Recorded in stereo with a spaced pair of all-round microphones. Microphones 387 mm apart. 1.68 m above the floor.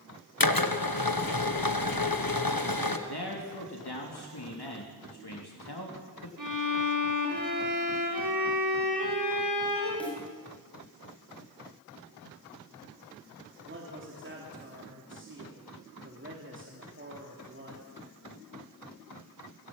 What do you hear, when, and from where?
0.4 s a drill: 60° left (ahead or behind), 1.4 m
3.1 s a man speaking: 75° left (ahead or behind), 3 m
6.4 s a violin: 55° right (ahead or behind), 5.5 m
10.0 s a snare drum: 5° left (ahead or behind), 6 m
13.6 s a man speaking: 30° right (ahead or behind), 3 m